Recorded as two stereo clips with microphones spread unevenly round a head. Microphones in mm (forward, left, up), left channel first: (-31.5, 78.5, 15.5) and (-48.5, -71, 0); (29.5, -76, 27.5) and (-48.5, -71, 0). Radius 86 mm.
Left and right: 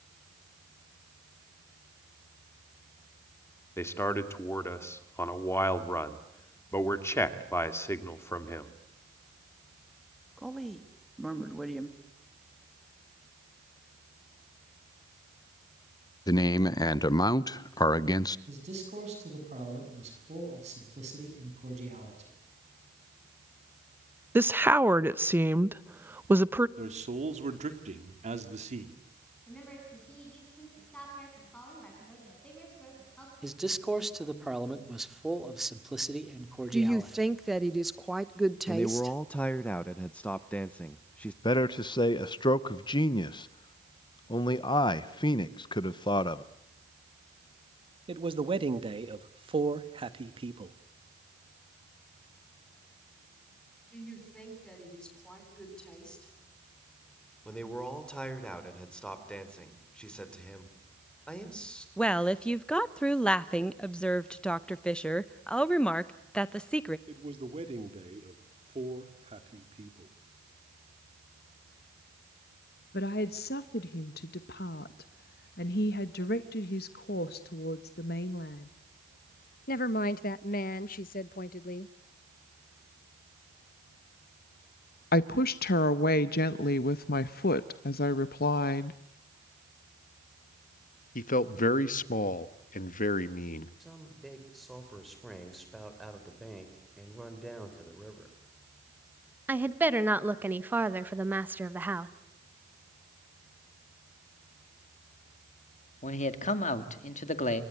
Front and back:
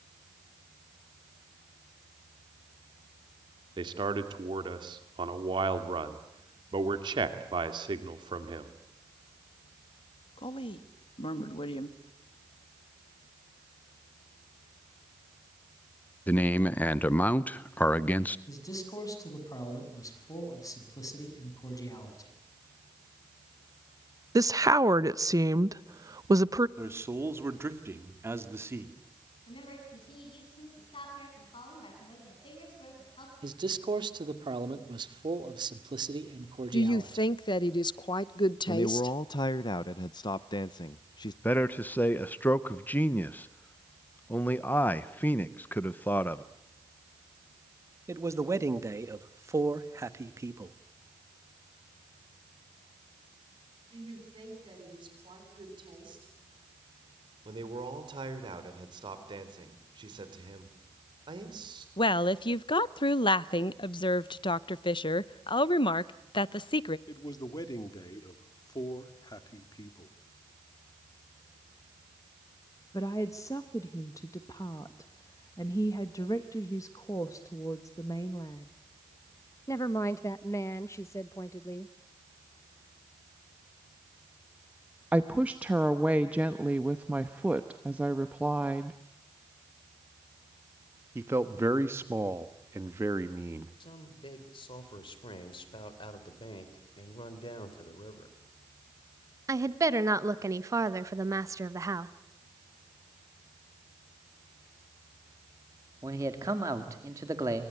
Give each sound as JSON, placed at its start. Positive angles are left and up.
{"t": 3.8, "sound": "a man speaking", "azimuth_deg": 155, "distance_m": 2.5}
{"t": 10.4, "sound": "a woman speaking", "azimuth_deg": -10, "distance_m": 2.0}
{"t": 16.3, "sound": "a man speaking", "azimuth_deg": 85, "distance_m": 0.7}
{"t": 18.5, "sound": "a man speaking", "azimuth_deg": -45, "distance_m": 7.5}
{"t": 24.4, "sound": "a woman speaking", "azimuth_deg": -170, "distance_m": 0.6}
{"t": 26.8, "sound": "a man speaking", "azimuth_deg": -135, "distance_m": 2.5}
{"t": 29.5, "sound": "a woman speaking", "azimuth_deg": 0, "distance_m": 7.5}
{"t": 33.4, "sound": "a man speaking", "azimuth_deg": 175, "distance_m": 2.0}
{"t": 36.7, "sound": "a woman speaking", "azimuth_deg": -15, "distance_m": 0.9}
{"t": 38.7, "sound": "a man speaking", "azimuth_deg": 0, "distance_m": 0.6}
{"t": 41.4, "sound": "a man speaking", "azimuth_deg": 80, "distance_m": 0.8}
{"t": 48.1, "sound": "a man speaking", "azimuth_deg": -145, "distance_m": 1.6}
{"t": 53.9, "sound": "a woman speaking", "azimuth_deg": 170, "distance_m": 10.0}
{"t": 57.5, "sound": "a man speaking", "azimuth_deg": 170, "distance_m": 4.5}
{"t": 62.0, "sound": "a woman speaking", "azimuth_deg": -5, "distance_m": 0.6}
{"t": 67.1, "sound": "a man speaking", "azimuth_deg": -40, "distance_m": 2.0}
{"t": 72.9, "sound": "a woman speaking", "azimuth_deg": 65, "distance_m": 1.1}
{"t": 79.7, "sound": "a woman speaking", "azimuth_deg": 70, "distance_m": 0.9}
{"t": 85.1, "sound": "a woman speaking", "azimuth_deg": 100, "distance_m": 0.7}
{"t": 91.2, "sound": "a man speaking", "azimuth_deg": 115, "distance_m": 1.2}
{"t": 93.8, "sound": "a man speaking", "azimuth_deg": -5, "distance_m": 3.5}
{"t": 99.5, "sound": "a woman speaking", "azimuth_deg": -170, "distance_m": 1.1}
{"t": 106.0, "sound": "a man speaking", "azimuth_deg": 120, "distance_m": 2.0}